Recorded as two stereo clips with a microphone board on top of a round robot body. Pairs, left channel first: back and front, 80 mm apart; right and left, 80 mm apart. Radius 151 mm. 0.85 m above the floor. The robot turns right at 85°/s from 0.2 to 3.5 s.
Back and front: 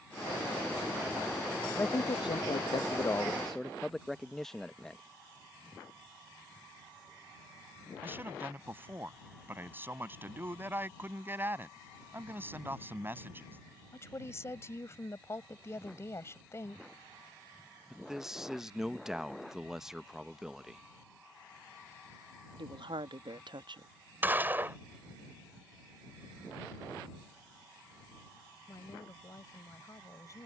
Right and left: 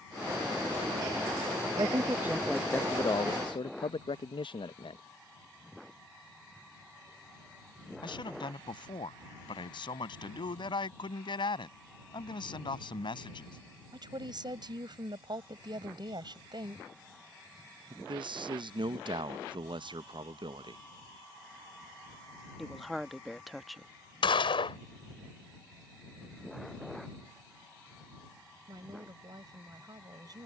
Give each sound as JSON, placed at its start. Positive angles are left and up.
{"t": 1.7, "sound": "a man speaking", "azimuth_deg": 115}
{"t": 8.0, "sound": "a man speaking", "azimuth_deg": -65}
{"t": 13.9, "sound": "a woman speaking", "azimuth_deg": 120}
{"t": 17.9, "sound": "a man speaking", "azimuth_deg": 85}
{"t": 22.6, "sound": "a woman speaking", "azimuth_deg": 0}
{"t": 24.2, "sound": "a gunshot", "azimuth_deg": -70}
{"t": 28.7, "sound": "a woman speaking", "azimuth_deg": 130}